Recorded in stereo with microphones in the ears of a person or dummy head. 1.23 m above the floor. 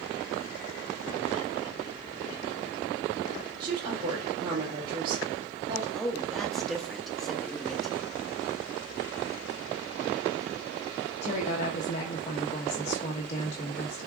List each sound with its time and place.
3.6 s a woman speaking: 30° right (ahead or behind), 0.9 m
5.9 s a woman speaking: centre (ahead or behind), 0.7 m
11.2 s a woman speaking: 40° left (ahead or behind), 0.6 m